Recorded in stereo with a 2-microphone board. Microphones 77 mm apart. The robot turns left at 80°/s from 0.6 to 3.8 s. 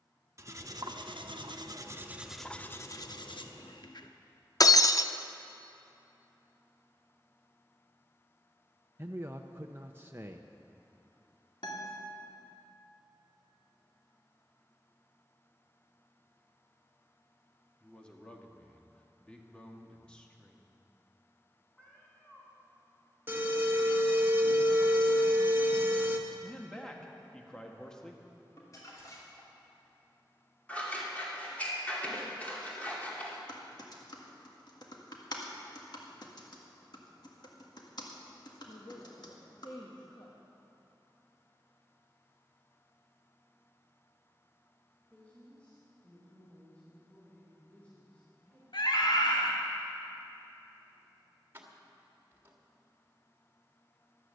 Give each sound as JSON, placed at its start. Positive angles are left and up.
{"t": 0.4, "sound": "cutlery clinking", "azimuth_deg": -35, "distance_m": 0.8}
{"t": 4.6, "sound": "breaking glass", "side_deg": 45, "distance_m": 0.5}
{"t": 9.0, "sound": "a man speaking", "side_deg": -30, "distance_m": 0.6}
{"t": 11.6, "sound": "a guitar", "side_deg": 70, "distance_m": 2.5}
{"t": 17.8, "sound": "a man speaking", "side_deg": 15, "distance_m": 1.5}
{"t": 21.8, "sound": "a cat meowing", "side_deg": 10, "distance_m": 4.0}
{"t": 23.3, "sound": "an alarm", "side_deg": -25, "distance_m": 1.3}
{"t": 26.3, "sound": "a man speaking", "side_deg": 5, "distance_m": 1.5}
{"t": 28.6, "sound": "crumpling", "side_deg": 40, "distance_m": 2.5}
{"t": 30.7, "sound": "scissors", "side_deg": 20, "distance_m": 2.0}
{"t": 33.5, "sound": "typing on a keyboard", "side_deg": 60, "distance_m": 1.7}
{"t": 38.7, "sound": "a woman speaking", "side_deg": 55, "distance_m": 1.6}
{"t": 45.1, "sound": "a woman speaking", "side_deg": 20, "distance_m": 3.5}
{"t": 48.7, "sound": "a scream", "side_deg": 65, "distance_m": 2.5}
{"t": 51.5, "sound": "keys jangling", "side_deg": -30, "distance_m": 1.7}